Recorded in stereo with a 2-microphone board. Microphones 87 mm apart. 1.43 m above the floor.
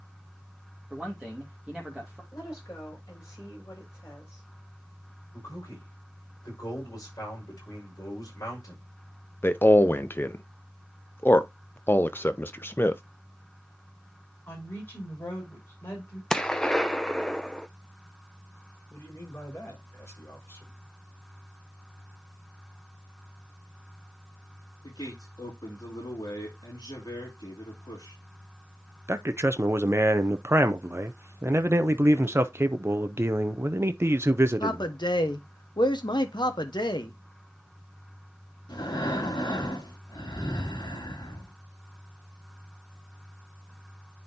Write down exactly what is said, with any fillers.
For one thing, he never got far. Let us go and see what it says. Mukoki, the gold was found between those mountains. They all went in. Or all except Mister Smith. On reaching the road which led through... What do you mean by that? Asked the officer. The gate opened a little way, and Javert gave it a push. Doctor Tressman was a man in the prime of life, and evidently believed himself capable of dealing with any thieves who visited Papa him. Day. Where's my Papa Day?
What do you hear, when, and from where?
0.9 s a man speaking: 10° right (ahead or behind), 2 m
2.3 s a woman speaking: 40° left (ahead or behind), 6 m
5.3 s a man speaking: 45° left (ahead or behind), 5 m
9.4 s a man speaking: 25° left (ahead or behind), 0.7 m
14.5 s a woman speaking: 30° left (ahead or behind), 5 m
16.3 s a gunshot: 10° left (ahead or behind), 0.6 m
18.9 s a man speaking: 35° left (ahead or behind), 4.5 m
24.8 s a man speaking: 60° left (ahead or behind), 3.5 m
29.1 s a man speaking: 30° right (ahead or behind), 0.6 m
34.6 s a man speaking: 60° left (ahead or behind), 1.2 m
38.7 s breathing: 60° left (ahead or behind), 2 m